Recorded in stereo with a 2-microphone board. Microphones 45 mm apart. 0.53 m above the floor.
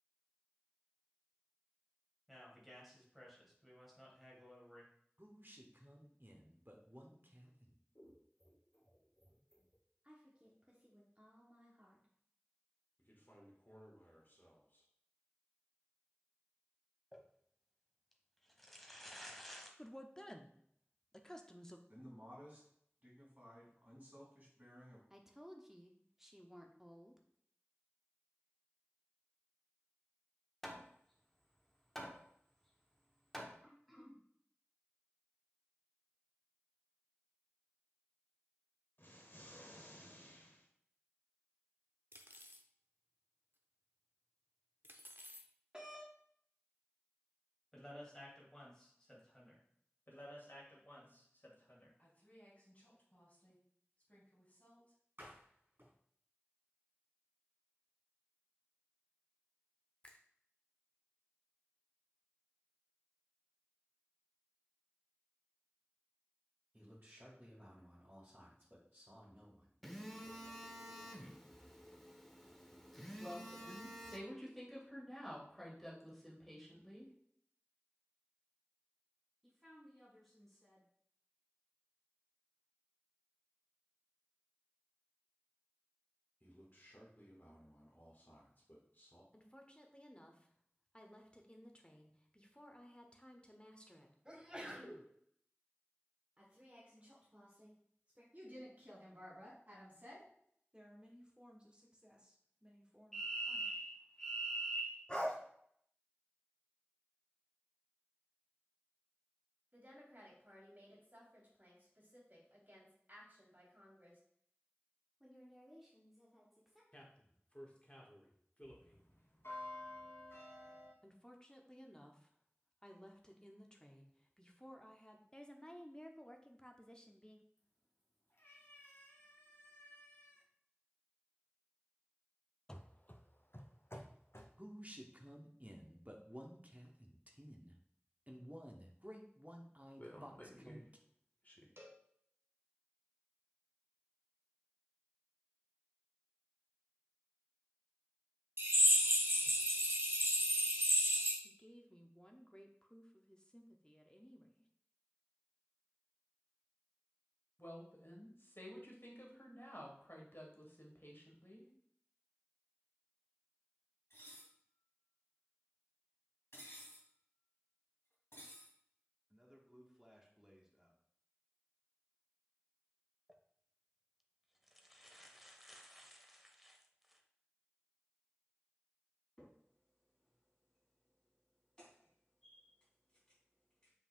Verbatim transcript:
Now, the gas is precious. We must not haggle over it. Who should come in but one captain? I forgive Pussy with all my heart. We could find the corner by ourselves. But what then? The customs of... Then the modest, dignified, unselfish bearing of... I told you she weren't old. But let us act at once, said the hunter. But let us act at once, said the hunter. Add three eggs and chopped parsley. Sprinkle with salt. He looked sharply about him on all sides, but saw no one. Well, say what you think of her now, cried Douglas impatiently. He found the others and said, He looked sharply about him on all sides, but saw... Unfortunately enough, I left it in the train before I had time to master it. Add three eggs and chopped parsley. Sprinkle... You didn't kill him, Barbara, Adam said. There are many forms of success, many forms of triumph. The Democratic Party made its suffrage plan specific against action by Congress. When your narrations have had success... Captain, First Cavalry, Philippine. Unfortunately enough, I left it in the train before I had... There's a mighty miracle-working proposition being... Who should come in but one cat and tin? And one great one-eyed well, fox come... She... He gave me one great proof of his sympathy at any rate. Well then, say what you think of her now, cried Douglas impatiently. Another blue flash blazed up.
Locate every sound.
2.3 s a man speaking: centre (ahead or behind), 2 m
5.2 s a man speaking: 50° right (ahead or behind), 1.2 m
8.0 s scissors: 55° left (ahead or behind), 2.5 m
10.0 s a woman speaking: 25° right (ahead or behind), 1.2 m
13.0 s a man speaking: 45° left (ahead or behind), 1.8 m
17.1 s crumpling: 5° left (ahead or behind), 1.0 m
19.8 s a woman speaking: 15° left (ahead or behind), 0.6 m
21.9 s a man speaking: 35° right (ahead or behind), 4 m
25.1 s a woman speaking: 10° right (ahead or behind), 0.9 m
30.6 s hammering: 5° left (ahead or behind), 1.2 m
33.6 s throat clearing: centre (ahead or behind), 1.3 m
39.0 s an explosion: 55° left (ahead or behind), 1.3 m
42.1 s cutlery clinking: 55° right (ahead or behind), 0.7 m
45.7 s a doorbell: 20° right (ahead or behind), 1.3 m
47.7 s a man speaking: 10° left (ahead or behind), 3 m
50.1 s a man speaking: 55° left (ahead or behind), 2.5 m
52.0 s a woman speaking: 30° left (ahead or behind), 2.5 m
55.2 s a door slam: 55° right (ahead or behind), 4 m
60.0 s a finger snap: 30° left (ahead or behind), 0.9 m
66.7 s a man speaking: 40° right (ahead or behind), 2 m
69.8 s a phone buzzing: 5° left (ahead or behind), 1.0 m
73.2 s a woman speaking: centre (ahead or behind), 2.5 m
79.4 s a woman speaking: centre (ahead or behind), 4 m
86.4 s a man speaking: 45° left (ahead or behind), 1.8 m
89.3 s a woman speaking: 25° left (ahead or behind), 1.1 m
94.2 s a sneeze: 20° right (ahead or behind), 3 m
96.4 s a woman speaking: 30° right (ahead or behind), 1.5 m
98.3 s a woman speaking: 40° right (ahead or behind), 4 m
100.7 s a woman speaking: 25° right (ahead or behind), 1.4 m
103.1 s a fire alarm: 10° left (ahead or behind), 1.7 m
105.1 s a dog barking: 25° left (ahead or behind), 2.5 m
109.7 s a woman speaking: 45° right (ahead or behind), 3.5 m
115.2 s a woman speaking: 5° right (ahead or behind), 1.3 m
116.9 s a man speaking: 30° left (ahead or behind), 1.7 m
118.6 s a bell: 70° left (ahead or behind), 1.8 m
121.0 s a woman speaking: 15° left (ahead or behind), 1.0 m
125.3 s a woman speaking: 20° left (ahead or behind), 0.6 m
127.6 s a cat meowing: 70° left (ahead or behind), 2 m
132.7 s running footsteps: 15° left (ahead or behind), 0.5 m; by 134.5 s 70° left (ahead or behind), 1.6 m
134.6 s a man speaking: 35° right (ahead or behind), 0.9 m
140.0 s a man speaking: 40° left (ahead or behind), 1.9 m
141.8 s a cowbell: 65° right (ahead or behind), 1.1 m
148.6 s a drill: 70° right (ahead or behind), 1.6 m
151.4 s a woman speaking: 20° left (ahead or behind), 0.8 m
157.6 s a woman speaking: 55° left (ahead or behind), 1.9 m
164.1 s dishes clattering: 70° left (ahead or behind), 3 m
169.3 s a man speaking: 10° right (ahead or behind), 1.4 m
173.3 s crumpling: 5° right (ahead or behind), 0.8 m
179.4 s a crack: 20° left (ahead or behind), 4 m